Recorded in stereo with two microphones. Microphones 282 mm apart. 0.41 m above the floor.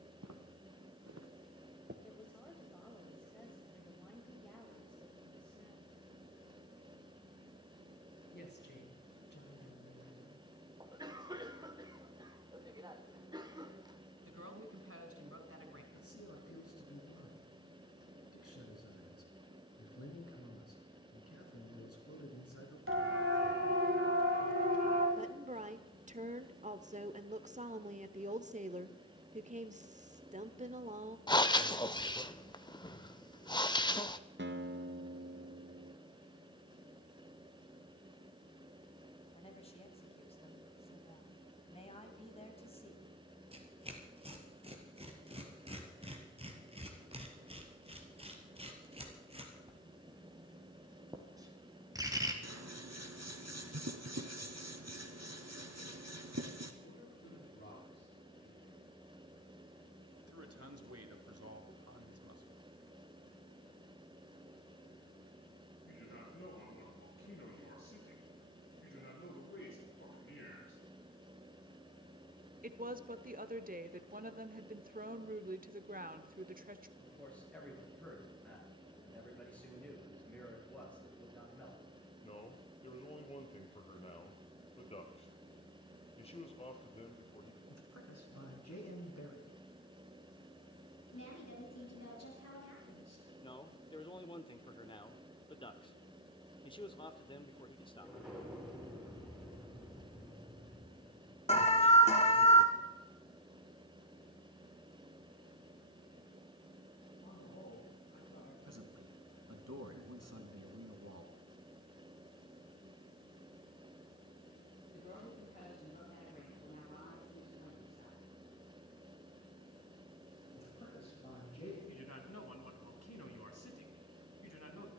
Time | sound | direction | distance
0.2 | footsteps | 80° right | 1.7 m
2.0 | a woman speaking | 5° left (ahead or behind) | 2.5 m
8.3 | a woman speaking | 40° left (ahead or behind) | 4.5 m
10.8 | a cough | 15° right (ahead or behind) | 1.0 m
14.2 | a woman speaking | 55° right (ahead or behind) | 3.5 m
15.9 | a man speaking | 60° left (ahead or behind) | 4.5 m
22.9 | a siren | 50° right (ahead or behind) | 2 m
25.2 | a woman speaking | 25° right (ahead or behind) | 1.0 m
31.3 | breathing | 15° left (ahead or behind) | 0.7 m
34.4 | a guitar | 40° right (ahead or behind) | 1.0 m
39.3 | a woman speaking | 20° left (ahead or behind) | 2.5 m
43.5 | tearing paper | 20° right (ahead or behind) | 2.5 m
49.7 | writing | 15° right (ahead or behind) | 2.0 m
52.4 | scissors | 70° right (ahead or behind) | 1.5 m
56.8 | a man speaking | 40° left (ahead or behind) | 9.5 m
60.2 | a man speaking | 60° right (ahead or behind) | 2 m
65.9 | a man speaking | 50° left (ahead or behind) | 8 m
72.6 | a woman speaking | 30° right (ahead or behind) | 1.0 m
77.0 | a man speaking | 5° left (ahead or behind) | 7 m
82.2 | a man speaking | 20° left (ahead or behind) | 1.5 m
87.7 | a man speaking | 70° left (ahead or behind) | 4.5 m
91.1 | a woman speaking | 65° left (ahead or behind) | 7.5 m
93.4 | a man speaking | 20° left (ahead or behind) | 1.1 m
98.0 | an explosion | centre (ahead or behind) | 7.5 m
101.5 | an alarm | 25° left (ahead or behind) | 1.8 m
107.2 | a man speaking | 45° left (ahead or behind) | 9.5 m
108.7 | a man speaking | 70° right (ahead or behind) | 3 m
114.9 | a woman speaking | 35° left (ahead or behind) | 5 m
120.5 | a man speaking | 25° left (ahead or behind) | 8.5 m
121.9 | a man speaking | 65° left (ahead or behind) | 3 m